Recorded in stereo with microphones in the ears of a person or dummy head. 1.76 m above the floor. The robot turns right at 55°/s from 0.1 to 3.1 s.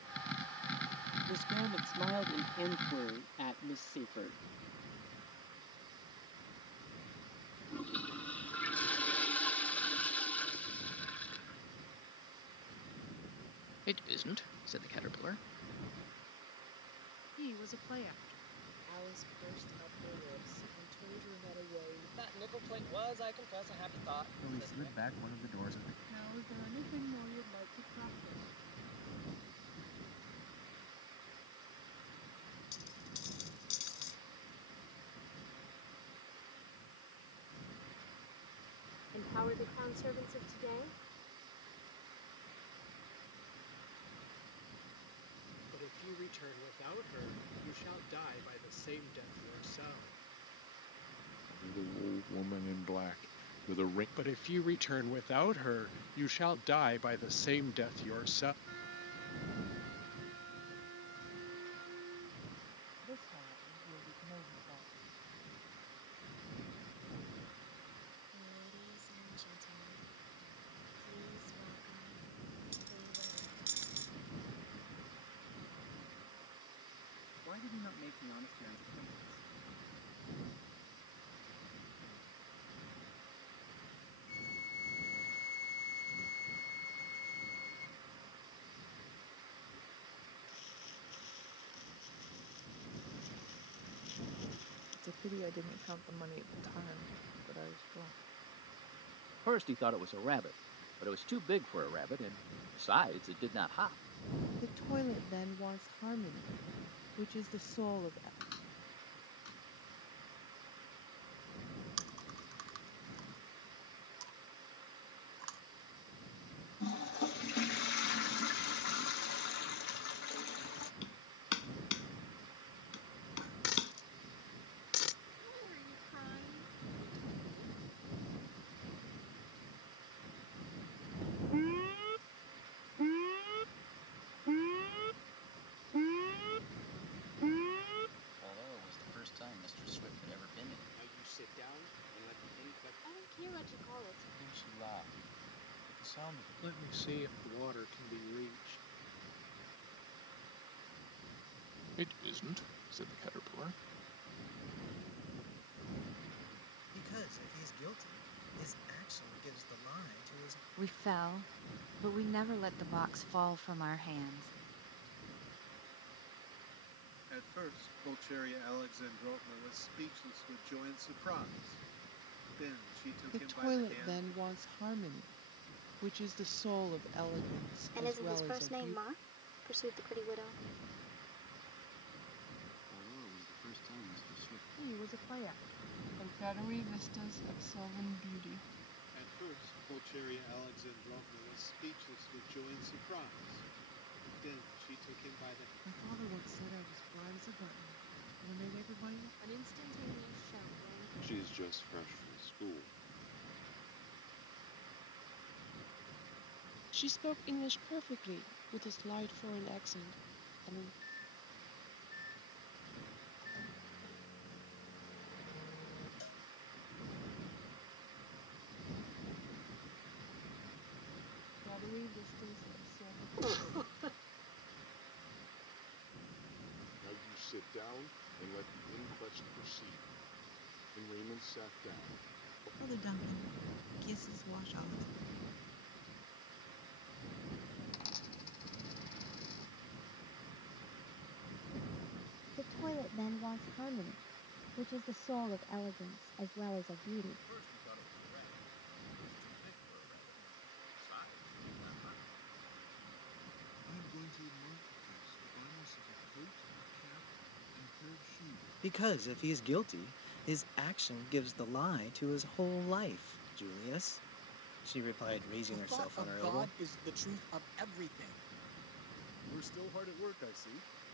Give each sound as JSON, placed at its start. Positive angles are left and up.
{"t": 1.3, "sound": "a man speaking", "azimuth_deg": -65}
{"t": 7.7, "sound": "a toilet flushing", "side_deg": 5}
{"t": 13.9, "sound": "a man speaking", "side_deg": 55}
{"t": 17.4, "sound": "a woman speaking", "side_deg": 85}
{"t": 18.9, "sound": "a woman speaking", "side_deg": -50}
{"t": 22.2, "sound": "a man speaking", "side_deg": -35}
{"t": 24.4, "sound": "a man speaking", "side_deg": 65}
{"t": 26.1, "sound": "a woman speaking", "side_deg": -75}
{"t": 32.7, "sound": "a dropped coin", "side_deg": 75}
{"t": 39.1, "sound": "a woman speaking", "side_deg": 70}
{"t": 45.7, "sound": "a woman speaking", "side_deg": 70}
{"t": 51.5, "sound": "a man speaking", "side_deg": 50}
{"t": 54.2, "sound": "a woman speaking", "side_deg": 65}
{"t": 58.6, "sound": "a flute", "side_deg": -80}
{"t": 63.0, "sound": "a woman speaking", "side_deg": -30}
{"t": 68.3, "sound": "a woman speaking", "side_deg": -80}
{"t": 72.7, "sound": "a dropped coin", "side_deg": -15}
{"t": 77.5, "sound": "a man speaking", "side_deg": 60}
{"t": 84.3, "sound": "a flute", "side_deg": 75}
{"t": 90.5, "sound": "crumpling", "side_deg": 80}
{"t": 95.0, "sound": "a woman speaking", "side_deg": -25}
{"t": 99.5, "sound": "a man speaking", "side_deg": -25}
{"t": 104.6, "sound": "a woman speaking", "side_deg": 50}
{"t": 108.4, "sound": "a cupboard door", "side_deg": 65}
{"t": 112.0, "sound": "chewing", "side_deg": -65}
{"t": 116.8, "sound": "a toilet flushing", "side_deg": 60}
{"t": 121.0, "sound": "hammering", "side_deg": 70}
{"t": 123.6, "sound": "a dropped coin", "side_deg": 70}
{"t": 125.4, "sound": "a woman speaking", "side_deg": -85}
{"t": 131.5, "sound": "an alarm", "side_deg": -60}
{"t": 138.4, "sound": "a man speaking", "side_deg": -5}
{"t": 140.9, "sound": "a man speaking", "side_deg": 40}
{"t": 143.0, "sound": "a woman speaking", "side_deg": 20}
{"t": 144.4, "sound": "a man speaking", "side_deg": 25}
{"t": 146.6, "sound": "a man speaking", "side_deg": 65}
{"t": 152.0, "sound": "a man speaking", "side_deg": -25}
{"t": 156.9, "sound": "a man speaking", "side_deg": 70}
{"t": 160.8, "sound": "a woman speaking", "side_deg": -75}
{"t": 167.3, "sound": "a man speaking", "side_deg": -55}
{"t": 173.3, "sound": "a woman speaking", "side_deg": -50}
{"t": 177.9, "sound": "a woman speaking", "side_deg": -20}
{"t": 182.9, "sound": "a man speaking", "side_deg": 5}
{"t": 184.8, "sound": "a woman speaking", "side_deg": 25}
{"t": 186.4, "sound": "a woman speaking", "side_deg": -10}
{"t": 189.1, "sound": "a man speaking", "side_deg": 45}
{"t": 195.8, "sound": "a woman speaking", "side_deg": -70}
{"t": 199.4, "sound": "a woman speaking", "side_deg": -60}
{"t": 201.2, "sound": "a man speaking", "side_deg": 50}
{"t": 206.9, "sound": "a woman speaking", "side_deg": 35}
{"t": 211.0, "sound": "a microwave", "side_deg": 45}
{"t": 216.2, "sound": "a cowbell", "side_deg": 80}
{"t": 221.7, "sound": "a woman speaking", "side_deg": 40}
{"t": 223.4, "sound": "a giggle", "side_deg": -25}
{"t": 227.0, "sound": "a man speaking", "side_deg": 25}
{"t": 232.8, "sound": "a woman speaking", "side_deg": 85}
{"t": 237.9, "sound": "a dropped coin", "side_deg": 30}
{"t": 242.6, "sound": "a woman speaking", "side_deg": 15}
{"t": 247.5, "sound": "a man speaking", "side_deg": 75}
{"t": 253.9, "sound": "a man speaking", "side_deg": 55}
{"t": 258.8, "sound": "a man speaking", "side_deg": 35}
{"t": 265.7, "sound": "a man speaking", "side_deg": -65}
{"t": 269.5, "sound": "a man speaking", "side_deg": 75}